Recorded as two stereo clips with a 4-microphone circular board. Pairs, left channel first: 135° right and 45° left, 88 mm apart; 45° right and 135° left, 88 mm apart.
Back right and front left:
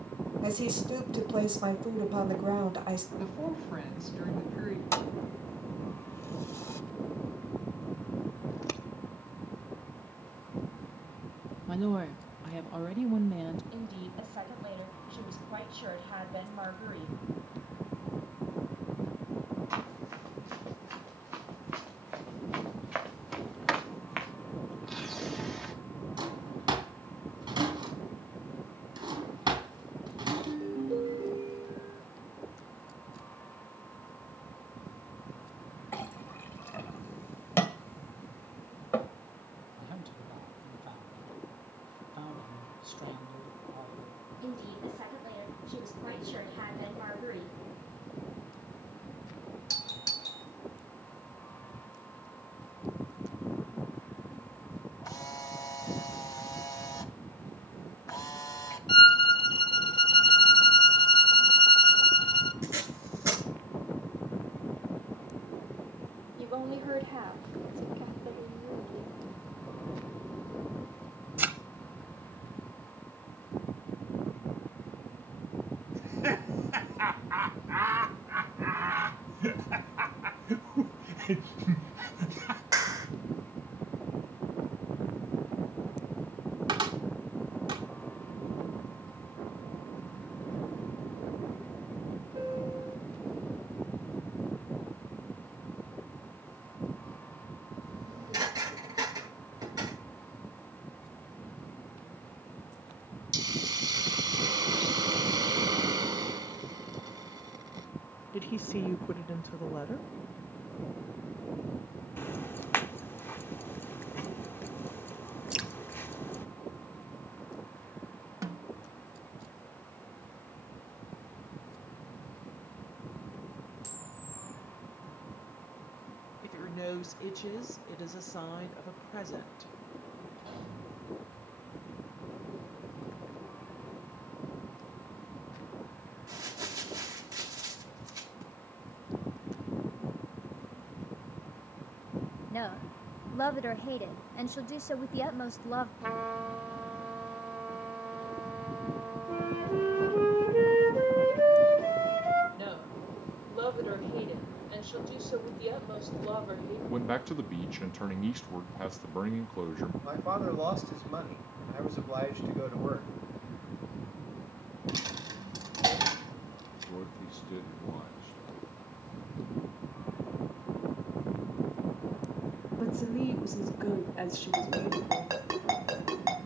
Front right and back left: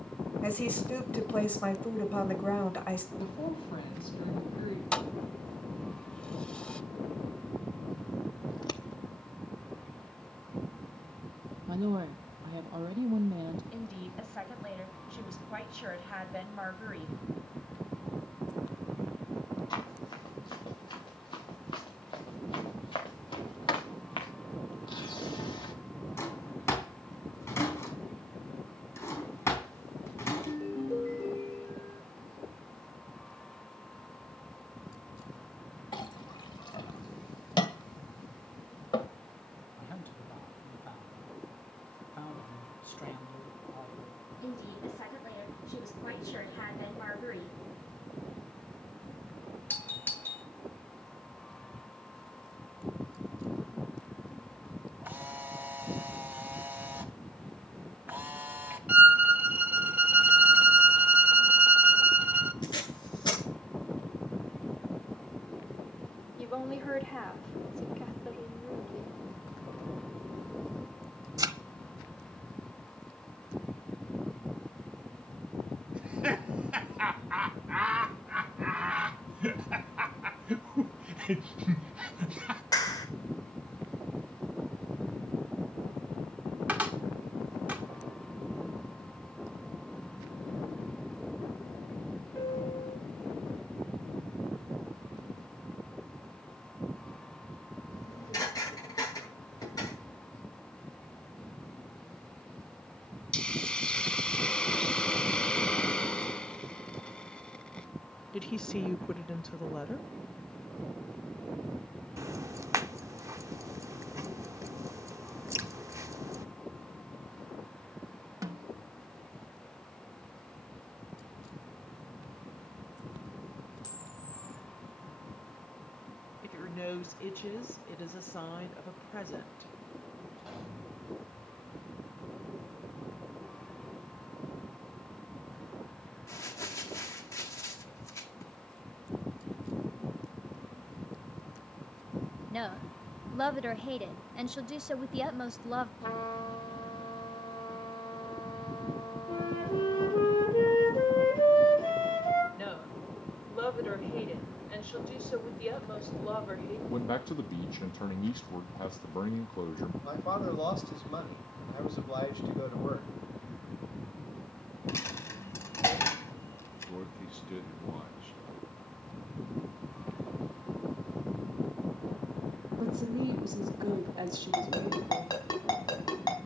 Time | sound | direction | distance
0.4 | a woman speaking | 30° left | 4 m
3.1 | a woman speaking | 50° right | 6 m
4.9 | a thud | 115° right | 0.7 m
8.5 | scissors | 80° right | 0.9 m
11.7 | a woman speaking | 135° left | 0.9 m
13.7 | a woman speaking | 40° left | 4 m
19.7 | running footsteps | 10° right | 6.5 m
23.3 | a sliding door | 50° right | 2.0 m
26.2 | a drawer | 15° left | 4 m
30.3 | a ringtone | 15° left | 6.5 m
35.9 | a clink | 75° right | 2.0 m
39.8 | a man speaking | 25° left | 3.5 m
44.4 | a woman speaking | straight ahead | 8.5 m
49.7 | a doorbell | 110° right | 2 m
55.0 | a camera shutter | 165° right | 1.4 m
58.9 | a violin | 155° right | 0.7 m
62.6 | tape being pulled | 15° right | 9.5 m
66.4 | a woman speaking | 35° left | 2.5 m
71.4 | a thud | 105° left | 0.9 m
75.9 | laughter | 70° left | 0.9 m
82.7 | a clap | 5° right | 3.5 m
86.7 | a cupboard door | 65° left | 2 m
92.3 | a piano | 15° left | 9.5 m
97.9 | dishes clattering | straight ahead | 9.5 m
103.3 | a hiss | 30° left | 1.1 m
108.3 | a woman speaking | 115° right | 0.6 m
112.2 | ticking | 170° left | 0.5 m
115.5 | dripping | 115° left | 0.9 m
118.4 | a snare drum | 90° left | 0.9 m
123.8 | a camera shutter | 10° right | 6 m
126.4 | a woman speaking | 105° right | 1.4 m
130.3 | a gunshot | 45° left | 5 m
136.3 | crumpling | 5° left | 2 m
142.5 | a woman speaking | 145° right | 0.5 m
146.0 | a trumpet | 30° right | 2.0 m
149.3 | a flute | 25° right | 8.5 m
152.5 | a woman speaking | 30° left | 3 m
156.9 | a man speaking | 40° right | 1.0 m
160.0 | a man speaking | 10° right | 3.5 m
164.9 | a dropped coin | 10° left | 1.6 m
166.9 | a man speaking | 120° right | 1.1 m
172.8 | a woman speaking | 160° left | 2 m
174.5 | a ringtone | 5° right | 4 m